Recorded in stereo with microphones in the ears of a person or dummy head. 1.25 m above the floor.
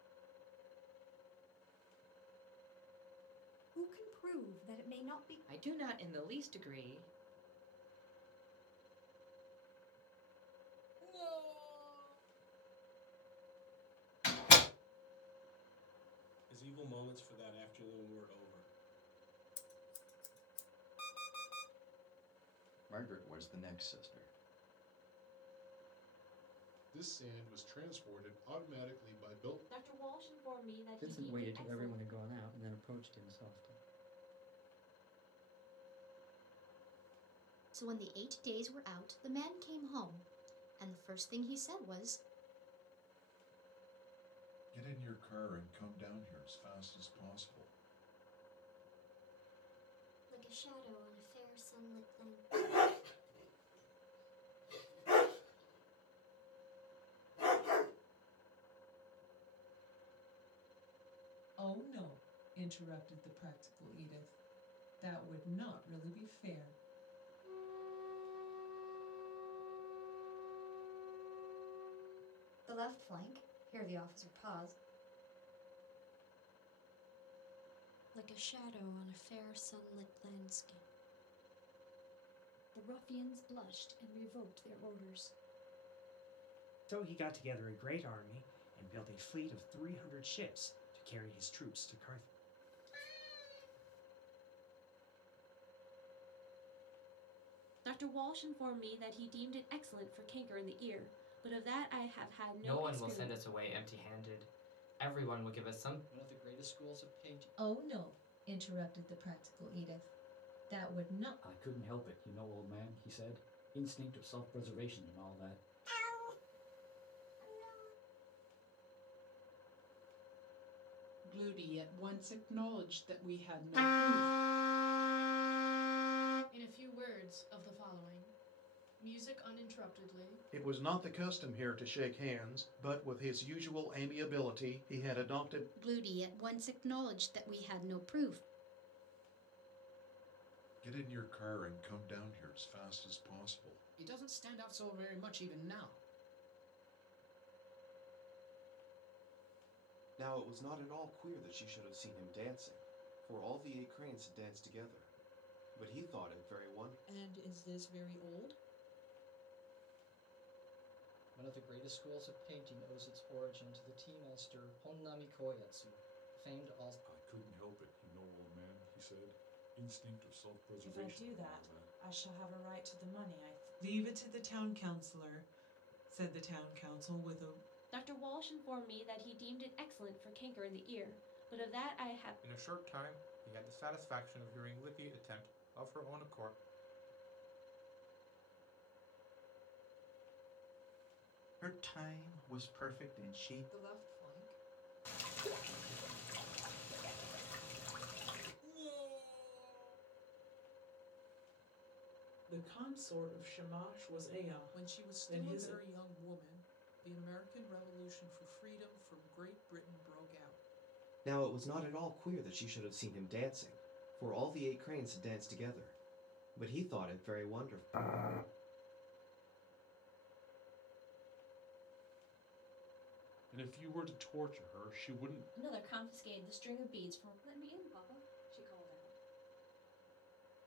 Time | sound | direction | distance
3.8 | a woman speaking | 85° left | 1.0 m
5.5 | a man speaking | 40° right (ahead or behind) | 0.7 m
11.0 | a man speaking | centre (ahead or behind) | 0.9 m
14.2 | a door slam | 35° left (ahead or behind) | 1.6 m
16.5 | a man speaking | 50° left (ahead or behind) | 1.4 m
19.6 | scissors | 60° left (ahead or behind) | 0.7 m
21.0 | an alarm clock | 25° left (ahead or behind) | 1.3 m
22.9 | a man speaking | 20° left (ahead or behind) | 0.8 m
26.9 | a man speaking | 40° right (ahead or behind) | 0.9 m
29.7 | a woman speaking | 15° left (ahead or behind) | 1.1 m
31.0 | a man speaking | 25° right (ahead or behind) | 0.6 m
37.7 | a woman speaking | 20° right (ahead or behind) | 0.5 m
44.7 | a man speaking | 30° left (ahead or behind) | 1.5 m
50.3 | a woman speaking | 70° left (ahead or behind) | 1.0 m
52.5 | a dog barking | 25° left (ahead or behind) | 1.6 m
61.6 | a woman speaking | 80° left | 1.2 m
67.4 | a flute | centre (ahead or behind) | 0.6 m
72.7 | a woman speaking | 15° right (ahead or behind) | 1.3 m
78.1 | a woman speaking | 65° left (ahead or behind) | 0.6 m
82.8 | a woman speaking | 45° left (ahead or behind) | 0.7 m
86.9 | a man speaking | 25° left (ahead or behind) | 0.6 m
92.6 | a cat meowing | 40° left (ahead or behind) | 1.4 m
97.8 | a woman speaking | 55° right (ahead or behind) | 0.5 m
102.6 | a man speaking | 80° left | 1.0 m
106.1 | a man speaking | 35° left (ahead or behind) | 0.9 m
107.6 | a woman speaking | 30° right (ahead or behind) | 1.5 m
111.4 | a man speaking | 15° left (ahead or behind) | 0.7 m
115.8 | a cat meowing | 5° left (ahead or behind) | 0.9 m
121.2 | a woman speaking | 25° right (ahead or behind) | 0.8 m
123.7 | a trumpet | 50° left (ahead or behind) | 1.4 m
126.5 | a woman speaking | 50° left (ahead or behind) | 1.5 m
130.5 | a man speaking | 10° right (ahead or behind) | 0.6 m
135.8 | a woman speaking | 65° right (ahead or behind) | 0.5 m
140.8 | a man speaking | 10° left (ahead or behind) | 0.8 m
144.0 | a man speaking | 65° right (ahead or behind) | 0.5 m
150.2 | a man speaking | 25° right (ahead or behind) | 0.7 m
157.1 | a woman speaking | 35° left (ahead or behind) | 0.6 m
161.3 | a man speaking | 30° right (ahead or behind) | 1.2 m
167.1 | a man speaking | 65° right (ahead or behind) | 0.7 m
170.8 | a woman speaking | 35° right (ahead or behind) | 1.2 m
173.8 | a woman speaking | 80° right | 0.8 m
177.9 | a woman speaking | 10° left (ahead or behind) | 0.8 m
182.4 | a man speaking | 15° right (ahead or behind) | 0.6 m
191.6 | a man speaking | 10° left (ahead or behind) | 0.8 m
193.7 | a woman speaking | 70° left (ahead or behind) | 1.1 m
195.1 | a bird | 10° left (ahead or behind) | 0.6 m
198.6 | a man speaking | 45° right (ahead or behind) | 0.9 m
202.5 | a woman speaking | 40° right (ahead or behind) | 1.1 m
204.7 | a woman speaking | 80° left | 0.8 m
211.2 | a man speaking | 5° right (ahead or behind) | 0.5 m
217.9 | boiling | 50° left (ahead or behind) | 0.6 m
223.5 | a man speaking | 5° right (ahead or behind) | 0.7 m
225.6 | a woman speaking | 30° left (ahead or behind) | 1.4 m
227.4 | a woman speaking | 25° right (ahead or behind) | 1.0 m